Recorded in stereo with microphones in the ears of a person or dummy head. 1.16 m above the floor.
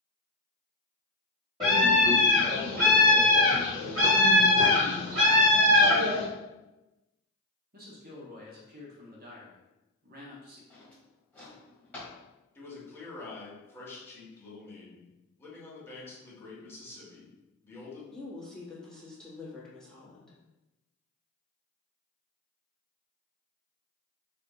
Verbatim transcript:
Missus Gilroy has appeared from the diary. Ran up to see. She was a clear-eyed, fresh-cheeked little maiden, living on the banks of the great Mississippi. The oldest. You will see that this is delivered, Miss Holland.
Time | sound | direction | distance
1.6 | a scream | 20° right (ahead or behind) | 1.7 m
7.7 | a man speaking | 45° right (ahead or behind) | 1.0 m
10.7 | a drawer | 15° left (ahead or behind) | 1.6 m
12.6 | a man speaking | 10° left (ahead or behind) | 2.0 m
18.1 | a woman speaking | centre (ahead or behind) | 1.9 m